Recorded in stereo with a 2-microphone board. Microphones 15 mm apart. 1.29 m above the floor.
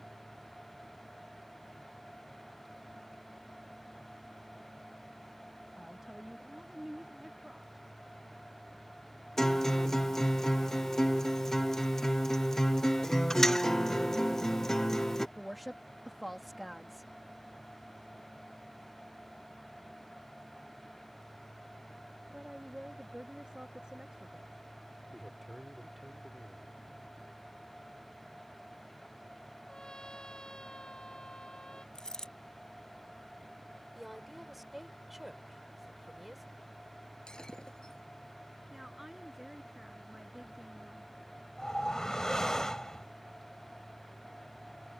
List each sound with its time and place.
5.8 s a woman speaking: 10° right (ahead or behind); by 7.9 s 25° right (ahead or behind)
9.4 s a guitar: 20° left (ahead or behind)
15.4 s a woman speaking: centre (ahead or behind)
22.3 s a woman speaking: 75° right (ahead or behind)
25.1 s a man speaking: centre (ahead or behind)
29.7 s a trumpet: 70° left (ahead or behind)
31.9 s a dropped coin: 60° left (ahead or behind)
34.0 s a woman speaking: 5° right (ahead or behind)
37.3 s breaking glass: 60° left (ahead or behind)
38.7 s a woman speaking: 10° right (ahead or behind)
41.6 s a whoosh: 45° left (ahead or behind)